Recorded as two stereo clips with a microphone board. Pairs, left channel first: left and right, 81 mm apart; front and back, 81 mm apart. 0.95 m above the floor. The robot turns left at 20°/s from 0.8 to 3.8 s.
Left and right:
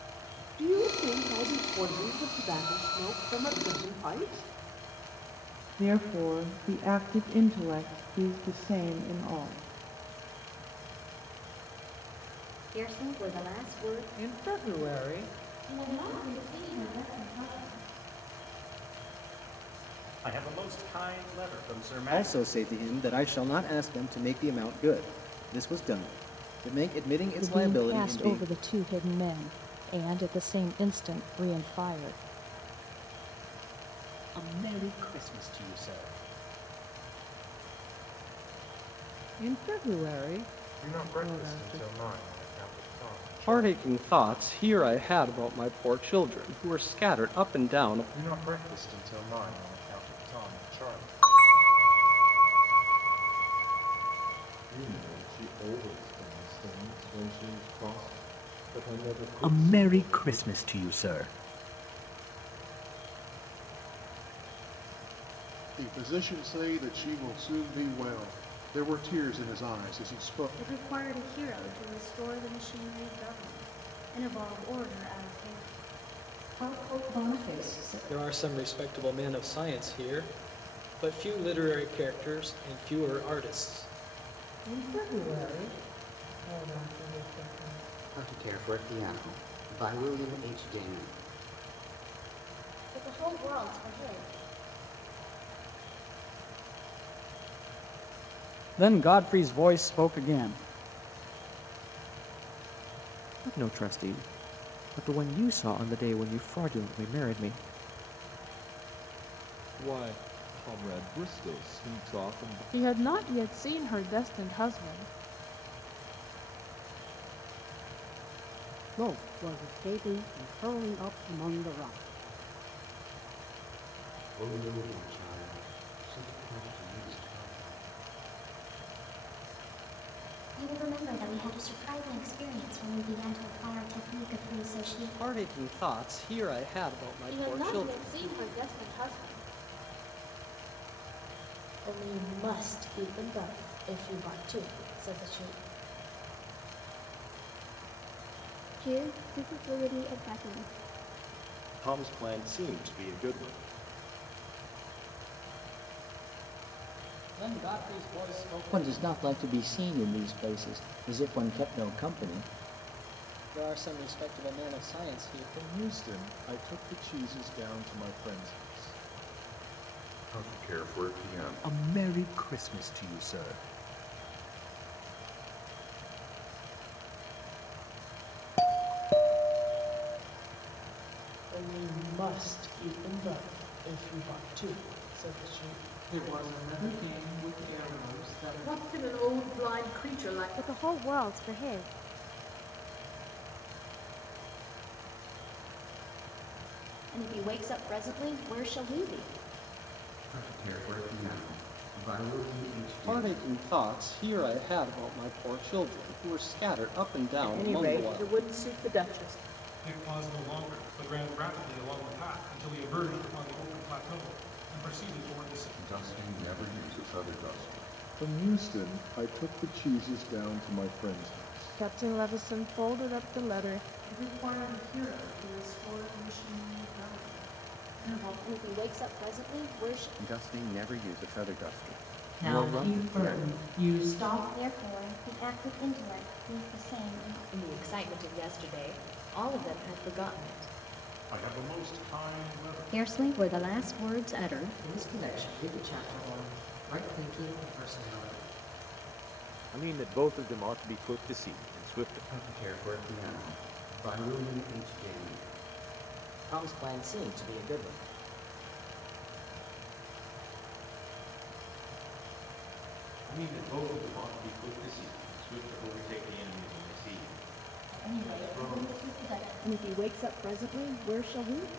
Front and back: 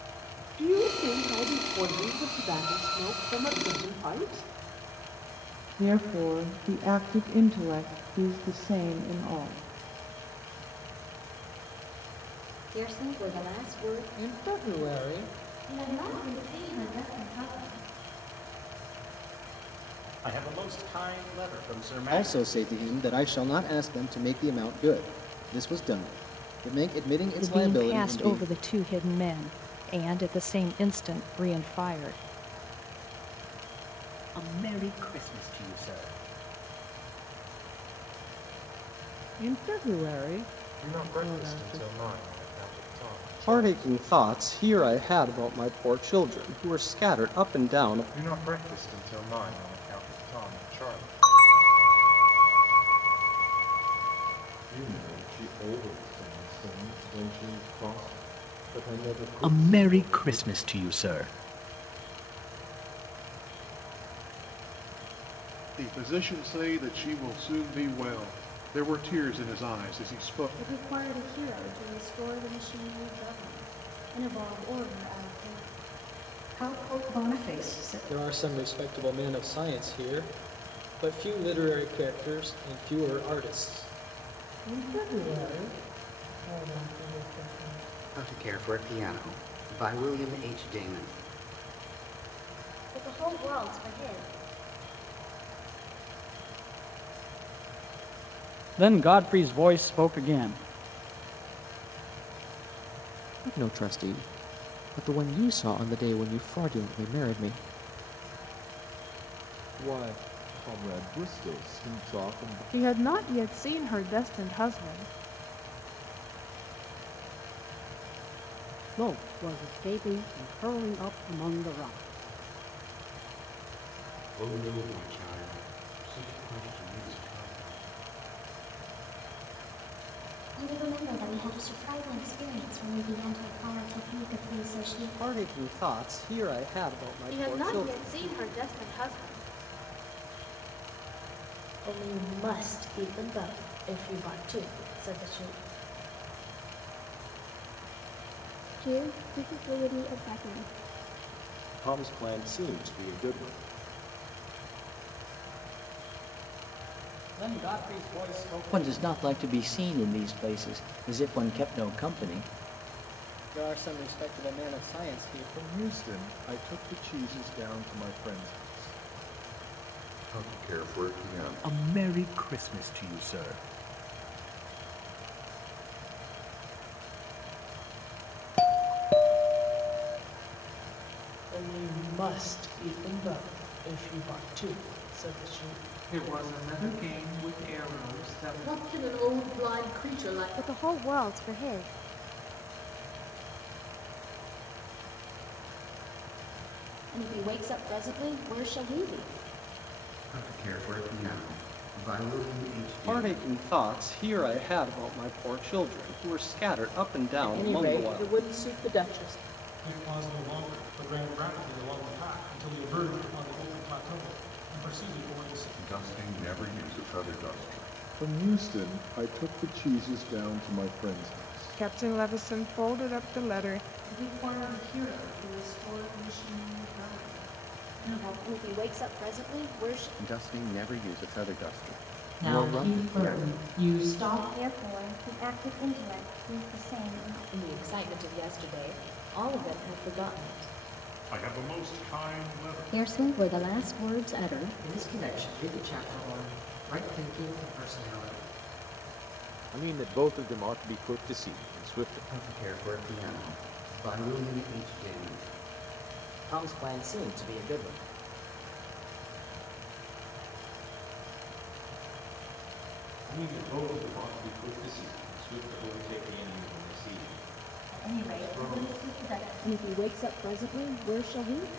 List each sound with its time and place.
0.6 s a woman speaking: 105° right, 2.5 m; by 4.5 s 165° right, 2.5 m
5.8 s a woman speaking: 150° right, 1.3 m
12.7 s a woman speaking: 160° right, 3.5 m
14.2 s a woman speaking: 25° left, 2 m
15.7 s a woman speaking: 90° right, 8 m
20.2 s a man speaking: 145° right, 4 m
22.1 s a man speaking: 30° left, 1.2 m
27.4 s a woman speaking: 80° right, 0.6 m
34.4 s a man speaking: 65° right, 2 m
39.4 s a woman speaking: 135° right, 0.5 m
40.8 s a man speaking: 150° left, 3 m
43.5 s a man speaking: 160° right, 0.8 m
48.1 s a man speaking: 65° right, 3.5 m
51.2 s a bell: 20° left, 1.7 m
54.7 s a man speaking: 120° right, 4 m
59.4 s a man speaking: 110° left, 0.5 m
65.8 s a man speaking: 110° right, 2.0 m
70.6 s a woman speaking: 170° left, 3 m
76.6 s a woman speaking: 95° right, 7 m
78.1 s a man speaking: 175° right, 2.5 m
84.7 s a woman speaking: straight behind, 4 m
88.2 s a man speaking: 100° right, 3.5 m
92.9 s a woman speaking: 95° right, 5 m
98.8 s a man speaking: 125° left, 0.5 m
103.5 s a man speaking: 30° left, 0.6 m
109.8 s a man speaking: 175° right, 1.1 m
112.7 s a woman speaking: 50° left, 0.8 m
119.0 s a man speaking: 60° right, 0.6 m
124.4 s a man speaking: 85° right, 7.5 m
130.6 s a woman speaking: 170° right, 6 m
135.2 s a man speaking: straight behind, 1.0 m
137.3 s a woman speaking: 80° right, 4 m
141.8 s a woman speaking: 110° right, 4.5 m
148.8 s a woman speaking: straight ahead, 1.3 m
151.8 s a man speaking: 15° right, 2 m
157.4 s a man speaking: 115° right, 6 m
158.7 s a man speaking: 95° right, 1.7 m
163.5 s a man speaking: 65° right, 1.8 m
165.6 s a man speaking: 120° right, 1.6 m
170.3 s a man speaking: 150° left, 3 m
171.6 s a man speaking: 125° left, 0.7 m
178.6 s a doorbell: 60° left, 1.1 m
181.5 s a woman speaking: 90° right, 4.5 m
186.1 s a woman speaking: 95° right, 9.5 m
188.6 s a woman speaking: 150° left, 4 m
190.6 s a woman speaking: 40° left, 0.5 m
197.1 s a woman speaking: 165° left, 3 m
200.3 s a man speaking: 120° right, 9 m
203.1 s a man speaking: 105° right, 1.7 m
207.4 s a woman speaking: 35° right, 2.5 m
209.8 s a man speaking: 165° left, 6.5 m
215.8 s a man speaking: 75° right, 5 m
218.2 s a man speaking: 135° left, 1.4 m
221.8 s a woman speaking: 95° right, 0.9 m
224.1 s a woman speaking: 145° right, 8 m
228.4 s a woman speaking: 125° right, 2.5 m
230.2 s a man speaking: 45° right, 1.0 m
232.4 s a woman speaking: 155° right, 8 m
234.5 s a woman speaking: 135° left, 2.5 m
237.5 s a woman speaking: 170° left, 3.5 m
241.3 s a man speaking: 100° right, 6 m
242.9 s a woman speaking: 5° left, 2 m
244.8 s a man speaking: 130° right, 9.5 m
249.7 s a man speaking: 145° right, 0.6 m
252.3 s a man speaking: 145° right, 4 m
256.5 s a man speaking: 130° right, 3.5 m
263.3 s a man speaking: 160° right, 7.5 m
267.9 s a woman speaking: 75° right, 6.5 m
269.6 s a woman speaking: 30° right, 1.3 m